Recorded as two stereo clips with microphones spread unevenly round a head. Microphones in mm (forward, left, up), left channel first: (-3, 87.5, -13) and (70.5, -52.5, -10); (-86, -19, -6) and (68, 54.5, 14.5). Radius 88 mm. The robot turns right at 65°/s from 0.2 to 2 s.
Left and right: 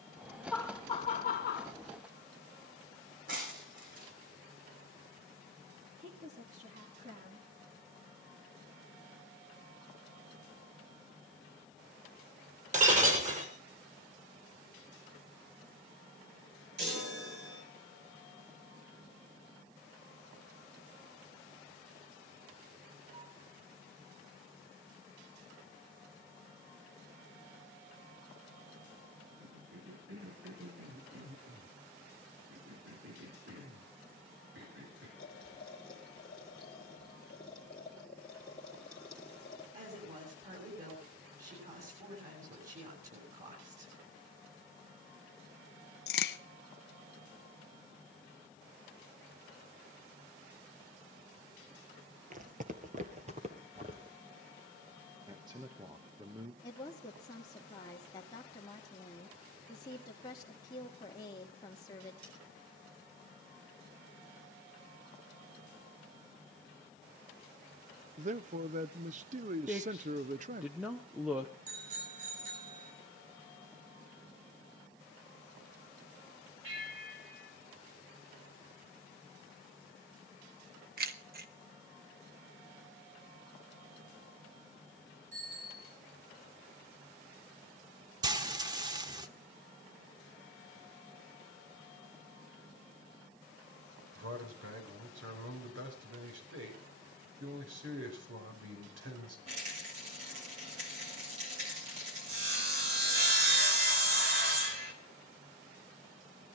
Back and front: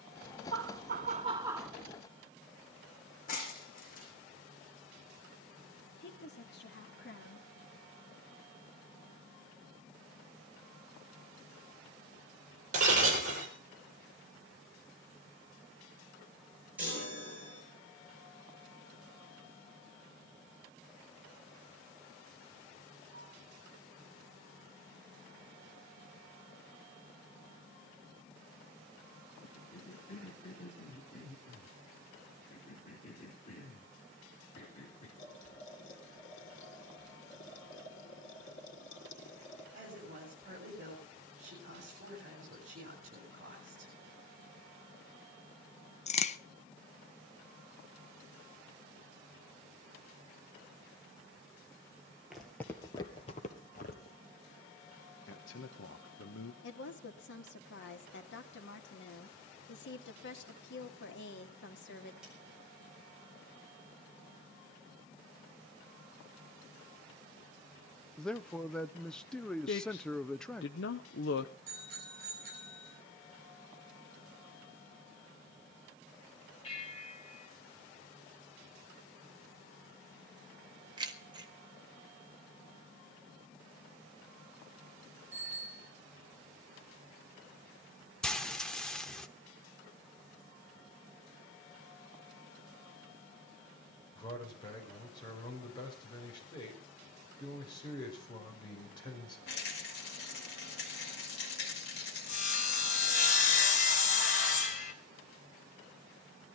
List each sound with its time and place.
0.5 s laughter: 35° left, 2 m; by 1.7 s 115° left, 2 m
3.3 s breaking glass: 110° right, 6.5 m
6.0 s a woman speaking: 115° right, 2.5 m
12.7 s breaking glass: 25° right, 6 m
16.8 s a chime: 55° right, 8.5 m
23.1 s a flute: 20° right, 8.5 m
29.4 s a cough: 95° right, 4 m
35.2 s boiling: 155° right, 3 m
39.7 s a woman speaking: 30° right, 8.5 m
46.1 s a crack: 155° left, 0.8 m
52.3 s footsteps: 55° right, 2.0 m; by 54.2 s 120° right, 2.5 m
55.3 s a man speaking: 130° right, 1.1 m
56.6 s a woman speaking: 170° right, 2.5 m
62.2 s a snare drum: 60° right, 7.5 m
68.2 s a man speaking: 80° right, 0.6 m
69.7 s a man speaking: 145° right, 0.9 m
71.7 s a bicycle bell: 20° right, 9.5 m
76.6 s a bell: 95° right, 3.5 m
81.0 s keys jangling: 40° right, 1.2 m
85.3 s a bicycle bell: 55° right, 8 m
88.2 s frying: 55° right, 1.0 m
94.2 s a man speaking: 85° right, 5.5 m
99.5 s a rattle: 120° right, 5.5 m
102.3 s sawing: 105° right, 3.5 m